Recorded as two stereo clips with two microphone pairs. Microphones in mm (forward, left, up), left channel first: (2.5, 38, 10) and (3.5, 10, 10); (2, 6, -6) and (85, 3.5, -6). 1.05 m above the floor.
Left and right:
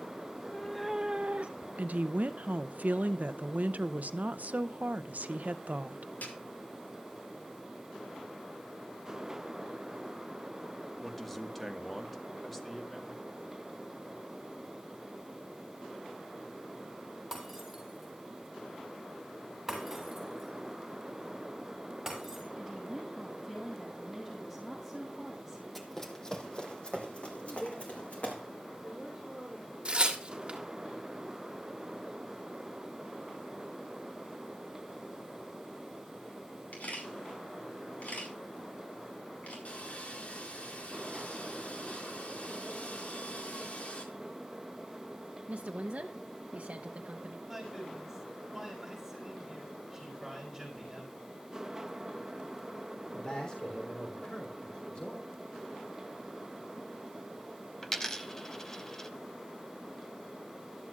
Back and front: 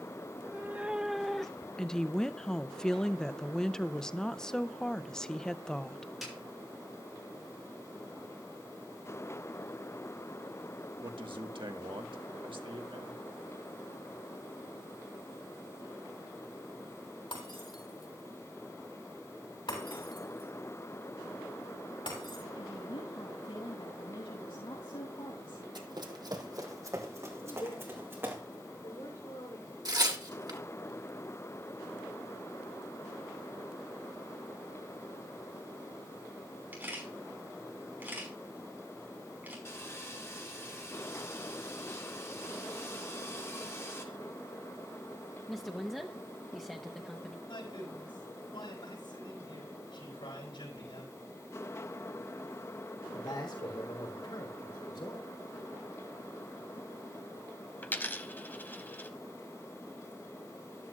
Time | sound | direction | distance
0.3 | a cat meowing | 60° left | 1.0 m
1.8 | a woman speaking | 95° right | 0.6 m
6.2 | a snare drum | 85° left | 8 m
11.0 | a man speaking | 10° left | 1.6 m
17.3 | breaking glass | 175° right | 7 m
22.6 | a woman speaking | 175° left | 6 m
25.8 | running footsteps | 10° left | 2.0 m
27.4 | a woman speaking | straight behind | 3 m
29.9 | tearing paper | 35° right | 1.7 m
36.7 | a camera shutter | 65° left | 5 m
39.6 | sawing | 120° left | 2 m
45.5 | a woman speaking | 95° right | 0.9 m
47.5 | a man speaking | 170° right | 7 m
53.1 | a man speaking | 150° left | 3.5 m
57.8 | a dropped coin | 145° left | 0.9 m